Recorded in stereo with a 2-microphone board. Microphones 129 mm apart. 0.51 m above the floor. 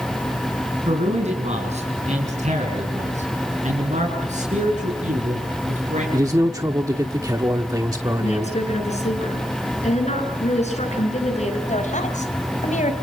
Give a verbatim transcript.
Marooned it was, and terrible it was, and the mark of spiritual evil. It is no trouble to get the kettle and things burning. Nan's spoken of the sleeper, and had not really struck him vividly at the thought, Hans, a mere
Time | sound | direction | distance
0.8 | a man speaking | 60° right (ahead or behind) | 5.5 m
6.1 | a man speaking | 25° right (ahead or behind) | 1.1 m
8.2 | a woman speaking | 60° left (ahead or behind) | 7.5 m
11.7 | a woman speaking | 70° left (ahead or behind) | 4 m